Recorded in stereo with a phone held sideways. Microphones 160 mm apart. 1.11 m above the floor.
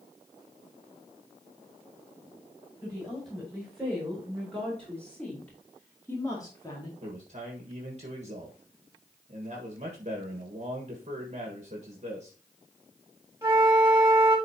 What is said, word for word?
Should he ultimately fail in regard to his seat, he must vanish. There was time even to exult, and that was much better in a long-deferred matter such as this.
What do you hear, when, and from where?
2.8 s a woman speaking: centre (ahead or behind), 4.5 m; by 6.9 s 30° left (ahead or behind), 2 m
7.0 s a man speaking: 45° right (ahead or behind), 1.5 m
13.4 s a flute: 15° right (ahead or behind), 2.5 m